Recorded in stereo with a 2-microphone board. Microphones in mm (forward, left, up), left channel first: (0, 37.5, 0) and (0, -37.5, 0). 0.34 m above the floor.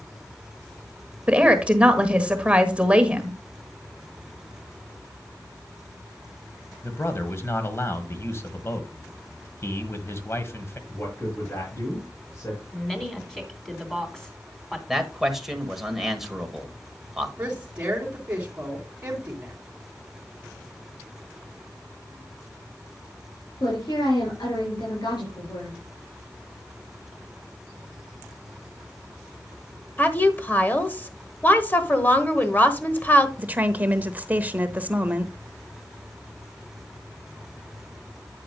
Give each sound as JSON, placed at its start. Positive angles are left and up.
{"t": 1.3, "sound": "a woman speaking", "side_deg": -15, "distance_m": 1.3}
{"t": 6.8, "sound": "a man speaking", "side_deg": 35, "distance_m": 1.5}
{"t": 10.9, "sound": "a man speaking", "side_deg": 45, "distance_m": 5.5}
{"t": 12.7, "sound": "a woman speaking", "side_deg": 5, "distance_m": 2.5}
{"t": 14.9, "sound": "a man speaking", "side_deg": -5, "distance_m": 1.4}
{"t": 17.4, "sound": "a woman speaking", "side_deg": -15, "distance_m": 3.0}
{"t": 23.6, "sound": "a woman speaking", "side_deg": 80, "distance_m": 5.0}
{"t": 30.0, "sound": "a woman speaking", "side_deg": 25, "distance_m": 1.2}
{"t": 33.4, "sound": "a woman speaking", "side_deg": -25, "distance_m": 0.8}